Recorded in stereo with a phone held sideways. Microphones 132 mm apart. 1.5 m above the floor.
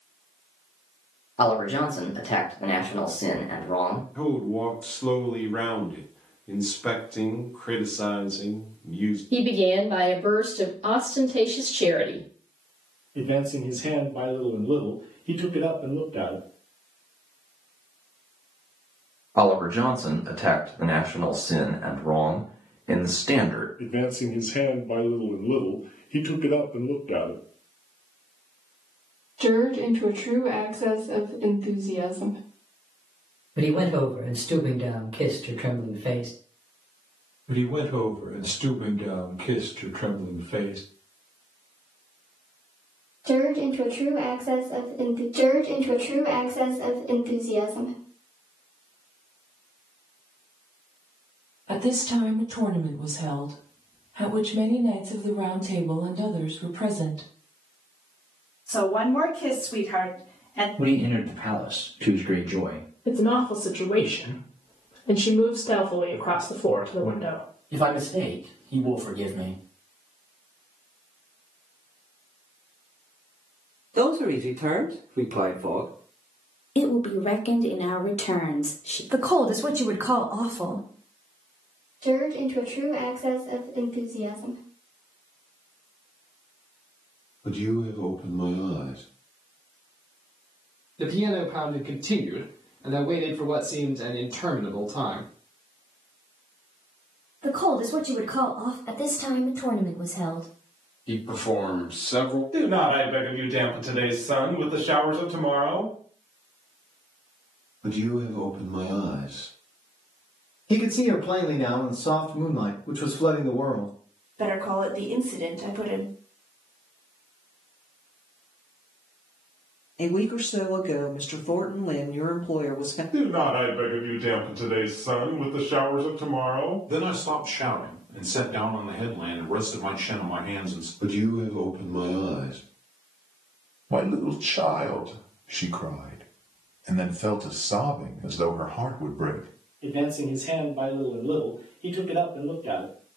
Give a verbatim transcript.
Oliver Johnson attacked the national sin and wrong. Holt walked slowly round it, inspecting, criticizing, musing. He began by a burst of ostentatious charity. Advancing his hand by little and little, he took it up and looked at it. Oliver Johnson attacked the national sin and wrong in the Standard. Advancing his hand by little and little, he took it up and looked at it. Stirred into a true access of enthusiasm. But he went over and stooping down, kissed her trembling face. But he went over and stooping down, kissed her trembling face. Stirred into a true access of enthu- stirred into a true access of enthusiasm. At this time a tournament was held, at which many knights of the Round Table and others were present. So one more kiss, sweetheart, and... When he entered the palace, to his great joy. It's an awful situation. And she moved stealthily across the floor to the window. If I mistake, he will forgive me. Those are easy terms, replied Fogg. It will be reckoned in our returns. She... The cold is what you would call awful. Stirred into a true access of enthusiasm. But you have opened my eyes. The piano pounding continued, and I waited for what seemed an interminable time. The cold is what you would call off. At this time a tournament was held. He performed several... Do not, I beg of you, dampen today's sun with the showers of tomorrow. But you have opened my eyes. He could see her plainly now in the soft moonlight, which was flooding the world. Better call it the incident, I put in. A week or so ago, Mister Thornton Lyne, your employer, was... Do not, I beg of you, dampen today's sun with the showers of tomorrow. Then I stopped shouting and sat down on the headland and rested my chin on my hands and... But you have opened my eyes. My little child, she cried, and then fell to sobbing as though her heart would break. Advancing his hand by little and little, he took it up and looked at it.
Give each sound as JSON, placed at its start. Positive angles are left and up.
{"t": 1.4, "sound": "a man speaking", "side_deg": 50, "distance_m": 0.8}
{"t": 4.2, "sound": "a man speaking", "side_deg": 10, "distance_m": 1.0}
{"t": 9.3, "sound": "a woman speaking", "side_deg": -50, "distance_m": 1.0}
{"t": 13.2, "sound": "a man speaking", "side_deg": -65, "distance_m": 1.8}
{"t": 19.4, "sound": "a man speaking", "side_deg": -20, "distance_m": 0.7}
{"t": 23.8, "sound": "a man speaking", "side_deg": 80, "distance_m": 0.6}
{"t": 29.4, "sound": "a woman speaking", "side_deg": -55, "distance_m": 1.2}
{"t": 33.6, "sound": "a man speaking", "side_deg": -45, "distance_m": 1.4}
{"t": 37.5, "sound": "a man speaking", "side_deg": -60, "distance_m": 1.8}
{"t": 43.3, "sound": "a woman speaking", "side_deg": -35, "distance_m": 0.6}
{"t": 45.4, "sound": "a woman speaking", "side_deg": -75, "distance_m": 1.5}
{"t": 51.7, "sound": "a woman speaking", "side_deg": -60, "distance_m": 1.9}
{"t": 58.7, "sound": "a woman speaking", "side_deg": 35, "distance_m": 1.1}
{"t": 60.8, "sound": "a man speaking", "side_deg": -80, "distance_m": 1.0}
{"t": 63.1, "sound": "a woman speaking", "side_deg": 40, "distance_m": 0.6}
{"t": 67.7, "sound": "a man speaking", "side_deg": -55, "distance_m": 1.7}
{"t": 74.0, "sound": "a man speaking", "side_deg": -75, "distance_m": 0.8}
{"t": 76.8, "sound": "a woman speaking", "side_deg": 55, "distance_m": 0.5}
{"t": 79.1, "sound": "a woman speaking", "side_deg": -15, "distance_m": 0.7}
{"t": 82.0, "sound": "a woman speaking", "side_deg": -60, "distance_m": 1.9}
{"t": 87.4, "sound": "a man speaking", "side_deg": 45, "distance_m": 1.2}
{"t": 91.0, "sound": "a man speaking", "side_deg": -30, "distance_m": 1.4}
{"t": 97.4, "sound": "a woman speaking", "side_deg": -80, "distance_m": 1.6}
{"t": 98.9, "sound": "a woman speaking", "side_deg": 20, "distance_m": 0.5}
{"t": 101.1, "sound": "a man speaking", "side_deg": 40, "distance_m": 1.0}
{"t": 102.5, "sound": "a man speaking", "side_deg": -60, "distance_m": 1.8}
{"t": 107.8, "sound": "a man speaking", "side_deg": -60, "distance_m": 2.0}
{"t": 110.7, "sound": "a man speaking", "side_deg": 40, "distance_m": 0.7}
{"t": 114.4, "sound": "a woman speaking", "side_deg": -75, "distance_m": 1.2}
{"t": 120.0, "sound": "a woman speaking", "side_deg": 65, "distance_m": 0.5}
{"t": 123.1, "sound": "a man speaking", "side_deg": -50, "distance_m": 1.3}
{"t": 126.9, "sound": "a man speaking", "side_deg": -85, "distance_m": 1.4}
{"t": 131.0, "sound": "a man speaking", "side_deg": -80, "distance_m": 1.6}
{"t": 133.9, "sound": "a man speaking", "side_deg": -55, "distance_m": 0.8}
{"t": 139.8, "sound": "a man speaking", "side_deg": -70, "distance_m": 1.5}